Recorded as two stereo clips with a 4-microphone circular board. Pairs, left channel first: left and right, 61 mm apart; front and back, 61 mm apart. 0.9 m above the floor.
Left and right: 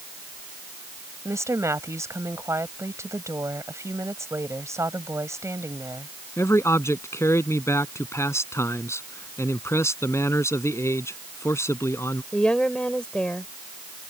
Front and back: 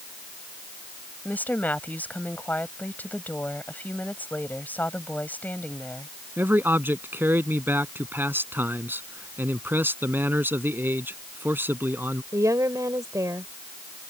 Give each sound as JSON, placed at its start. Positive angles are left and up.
{"t": 1.2, "sound": "a woman speaking", "azimuth_deg": -60}
{"t": 6.4, "sound": "a man speaking", "azimuth_deg": 125}
{"t": 12.3, "sound": "a woman speaking", "azimuth_deg": 160}